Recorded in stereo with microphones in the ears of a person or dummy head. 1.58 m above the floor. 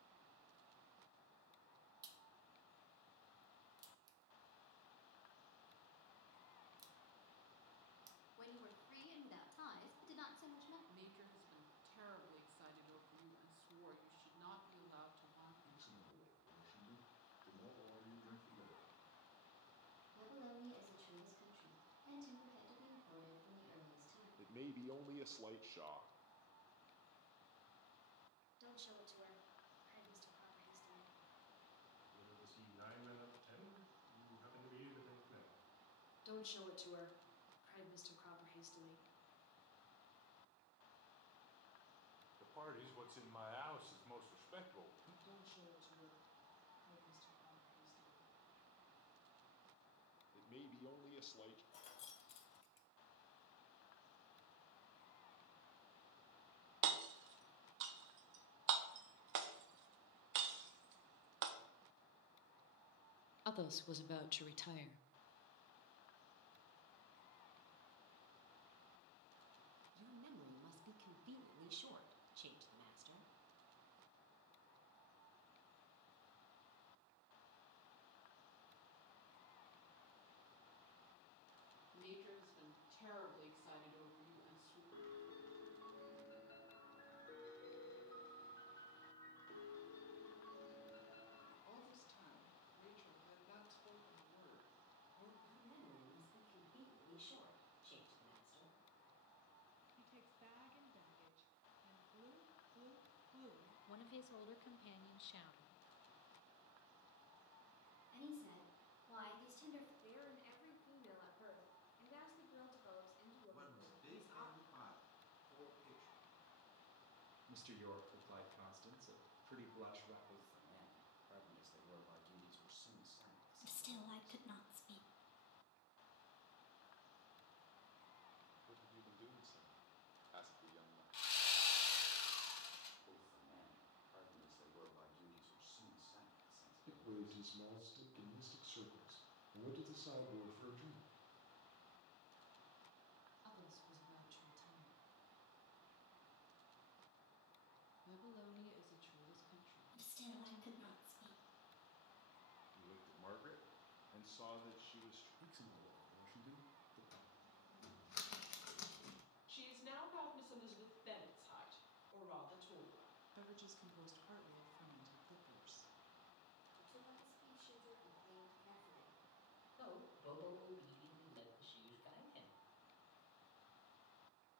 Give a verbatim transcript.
When you were three and without ties, it did not so much matter. Major has been terribly excited over you and swore you should not be allowed to harm him. Washington, tomorrow are you drink together? Babylonia is a treeless country, and timber had to be imported from the earliest time. It may be only a slight shock. Don't show it to her. I heard Mister Crawford yesterday. Whether to see nine men out of ten, you happen to be the tenth man. Don't show it to her, cried Mister Cropper hastily. The party's what's in my house is most respectable. Don't show it to her, cried Mister Cropper hastily. It may be only a slight... Athos was about to retire. Your memory must be conveniently short, changed the master. Major has been terribly excited over you and swooped. All this time, Rachel had not spoken a word. Your memory must be conveniently short, changed the master. He takes bag and baggage, and glue, glue, glue. One of his older companions shouted. And he said, why, these tender... They are in every female at birth, and as the girl develops into a woman, these are the five, four picture. Mister York, replied Constance, a pretty blush ruffled for men. Probably as they were, our duties were soon silent. Still, I could not speak. What have you been doing, son? Asked the young man. Both the men, hardened as they were by duties, were soon sank. It waved his small stick in mystic circles, and went to the sideboard for a drink. Athos was about to retire. Babylonia is a treeless country. Still, I could not speak. He looked at Margaret and saw that she was fixing the wall. Washington, the She is now about Miss Elizabeth Bennet's height, or rather taller. Beverages composed partly of fermented liquors. The two last species are complained carefully. Oh, Bobo, you let the shoes guide him.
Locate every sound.
2.0 s a crack: 20° right (ahead or behind), 0.9 m
8.4 s a woman speaking: 60° left (ahead or behind), 1.1 m
10.9 s a woman speaking: 50° right (ahead or behind), 0.6 m
15.6 s a man speaking: 40° left (ahead or behind), 2.5 m
20.1 s a woman speaking: 65° right (ahead or behind), 2 m
24.4 s a man speaking: 15° right (ahead or behind), 0.5 m
28.6 s a woman speaking: 55° right (ahead or behind), 1.1 m
32.0 s a man speaking: 65° right (ahead or behind), 1.8 m
36.2 s a woman speaking: 70° left (ahead or behind), 1.4 m
42.4 s a man speaking: 10° right (ahead or behind), 0.7 m
45.2 s a woman speaking: 25° left (ahead or behind), 4 m
50.3 s a man speaking: 30° left (ahead or behind), 0.7 m
51.7 s keys jangling: 40° left (ahead or behind), 0.6 m
56.8 s hammering: 65° right (ahead or behind), 0.5 m
63.5 s a woman speaking: 45° left (ahead or behind), 0.5 m
70.0 s a woman speaking: 85° right, 0.8 m
81.9 s a woman speaking: 45° left (ahead or behind), 3 m
84.9 s a piano: 15° left (ahead or behind), 1.3 m
91.7 s a woman speaking: 40° left (ahead or behind), 2.0 m
95.4 s a woman speaking: 10° left (ahead or behind), 1.8 m
100.0 s a woman speaking: 40° right (ahead or behind), 0.9 m
103.9 s a woman speaking: 60° left (ahead or behind), 0.6 m
108.1 s a woman speaking: 10° left (ahead or behind), 2.5 m
110.0 s a woman speaking: 45° left (ahead or behind), 1.6 m
113.5 s a man speaking: 10° left (ahead or behind), 2.5 m
117.5 s a man speaking: 55° right (ahead or behind), 0.9 m
120.3 s a man speaking: 20° right (ahead or behind), 1.7 m
123.6 s a woman speaking: 45° left (ahead or behind), 1.2 m
128.7 s a man speaking: 25° right (ahead or behind), 0.7 m
131.1 s sawing: 55° left (ahead or behind), 1.4 m
133.1 s a man speaking: 5° left (ahead or behind), 2.0 m
136.9 s a man speaking: 35° right (ahead or behind), 1.2 m
143.4 s a woman speaking: 80° right, 1.4 m
148.1 s a woman speaking: 55° left (ahead or behind), 1.0 m
149.9 s a woman speaking: 20° left (ahead or behind), 2.5 m
152.8 s a man speaking: 25° left (ahead or behind), 0.7 m
155.4 s a man speaking: 40° right (ahead or behind), 0.6 m
157.1 s a cupboard door: 55° left (ahead or behind), 0.8 m
159.5 s a woman speaking: 40° left (ahead or behind), 3.5 m
163.3 s a woman speaking: 60° right (ahead or behind), 0.9 m
166.8 s a woman speaking: 30° left (ahead or behind), 1.4 m
169.8 s a man speaking: 40° left (ahead or behind), 3 m